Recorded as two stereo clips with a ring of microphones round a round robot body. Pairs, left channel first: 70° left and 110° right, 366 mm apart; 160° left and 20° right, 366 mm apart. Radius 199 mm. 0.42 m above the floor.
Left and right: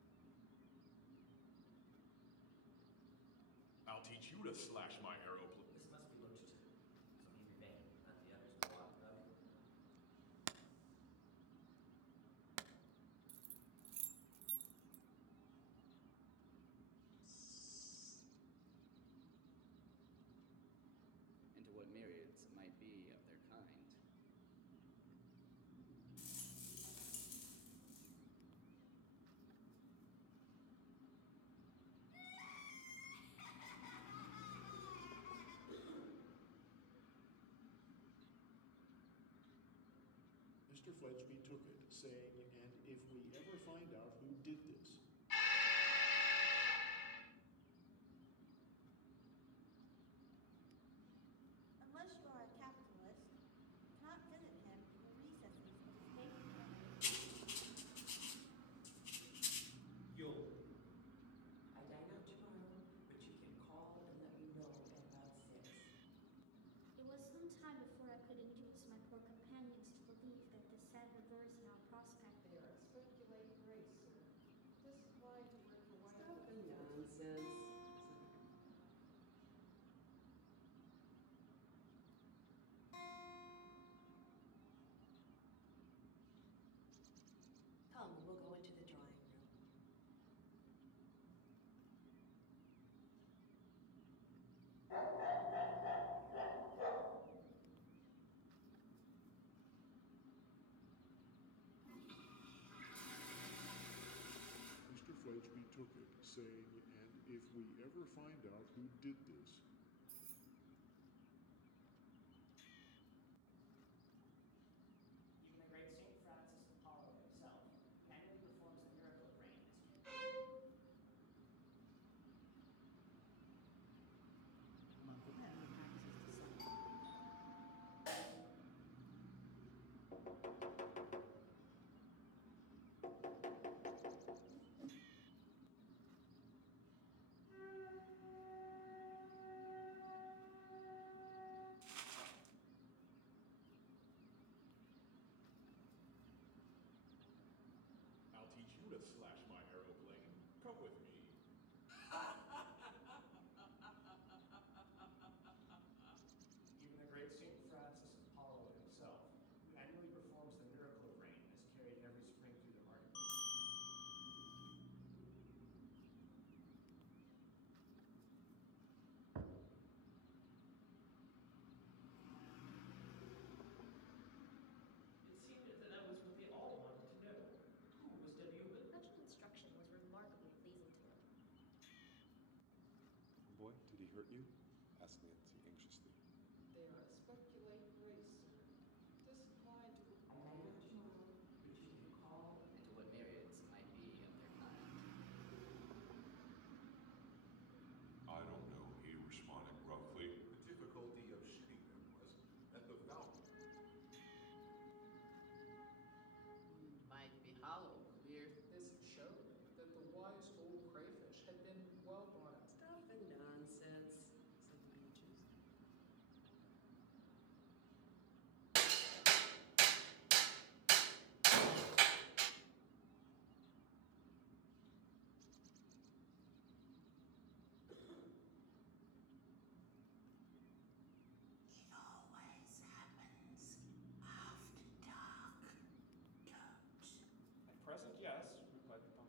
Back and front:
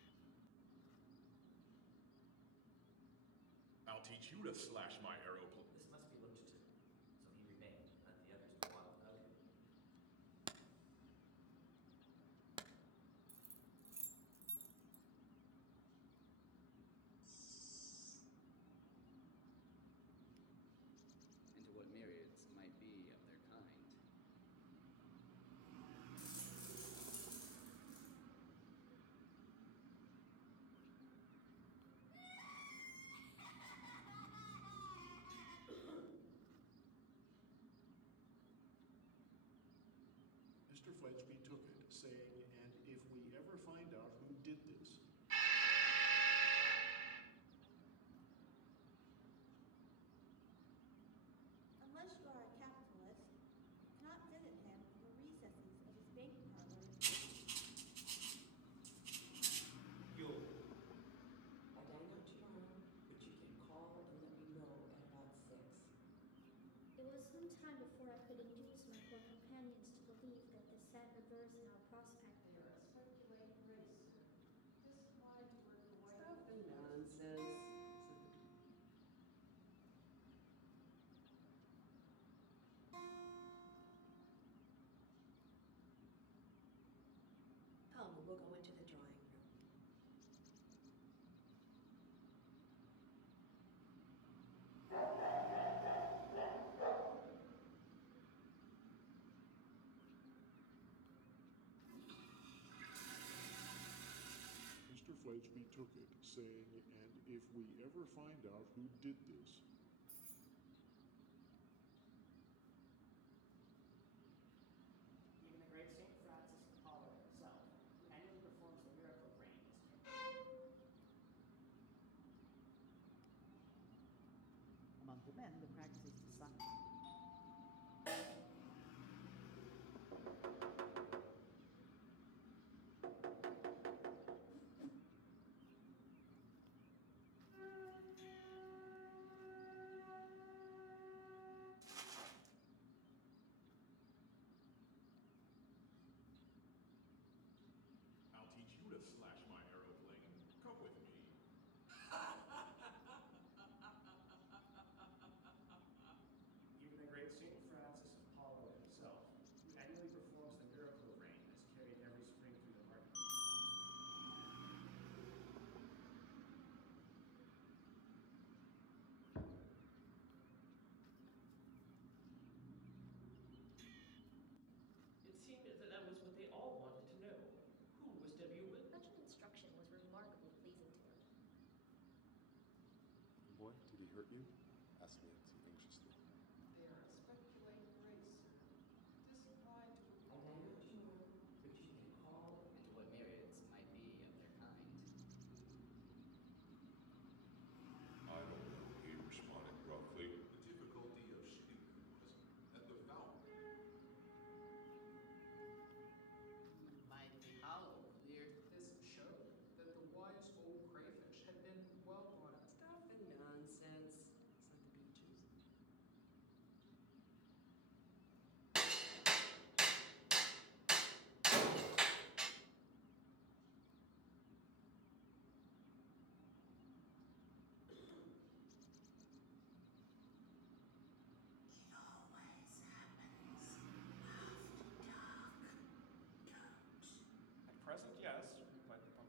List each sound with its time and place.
3.9 s a man speaking: 30° left, 1.8 m
5.7 s a man speaking: 20° left, 9 m
8.6 s hammering: 95° right, 0.6 m
13.3 s keys jangling: 105° right, 1.0 m
17.2 s a rattle: 80° left, 6.5 m
21.5 s a man speaking: 160° right, 0.9 m
26.2 s a rattle: 80° left, 5 m
32.1 s crying: 80° left, 2.5 m
35.7 s a cough: 70° left, 6 m
40.7 s a man speaking: straight ahead, 2.5 m
45.3 s an alarm: 35° left, 3 m
51.8 s a woman speaking: 85° right, 2.5 m
57.0 s writing: 25° left, 2 m
60.1 s a man speaking: 15° left, 4 m
61.7 s a woman speaking: 85° left, 6.5 m
67.0 s a woman speaking: 140° right, 2 m
72.4 s a woman speaking: 160° left, 5.5 m
76.1 s a woman speaking: 40° right, 3 m
77.4 s a guitar: 135° left, 5 m
82.9 s a guitar: 50° left, 5 m
87.9 s a woman speaking: 40° left, 2.5 m
94.9 s a dog barking: 105° left, 3.5 m
101.8 s a toilet flushing: 20° right, 2.5 m
104.9 s a man speaking: 30° left, 0.8 m
110.1 s keys jangling: 95° right, 4 m
115.4 s a man speaking: 60° left, 3.5 m
120.0 s a violin: 155° left, 7.5 m
125.0 s a man speaking: 75° left, 1.0 m
126.6 s a doorbell: 135° left, 5.5 m
128.1 s a snare drum: 70° left, 6.5 m
130.1 s knocking: 10° left, 0.9 m
134.5 s a whoosh: 165° left, 0.9 m
137.5 s a flute: 50° left, 8.5 m
141.8 s crumpling: 100° right, 1.0 m
148.3 s a man speaking: 175° right, 1.9 m
151.9 s laughter: 20° left, 5 m
156.8 s a man speaking: 35° left, 6.5 m
163.2 s a bell: 95° left, 6 m
169.3 s a thud: 145° right, 1.0 m
175.2 s a woman speaking: 65° left, 8 m
178.9 s a woman speaking: 25° left, 2.5 m
183.4 s a man speaking: 150° right, 0.9 m
186.7 s a woman speaking: 175° left, 4 m
190.3 s a woman speaking: 90° left, 4.5 m
192.7 s a man speaking: 160° right, 4 m
198.3 s a man speaking: 85° right, 3.5 m
200.5 s a man speaking: 150° left, 5 m
203.4 s a flute: 15° left, 8.5 m
206.7 s a woman speaking: 160° left, 3 m
208.7 s a woman speaking: 170° left, 5.5 m
212.7 s a woman speaking: 120° left, 2 m
218.8 s hammering: 110° right, 0.9 m
221.5 s breaking glass: 100° right, 3 m
227.9 s a cough: 150° left, 7.5 m
231.7 s whispering: 150° right, 1.5 m
237.7 s a man speaking: 5° right, 2.5 m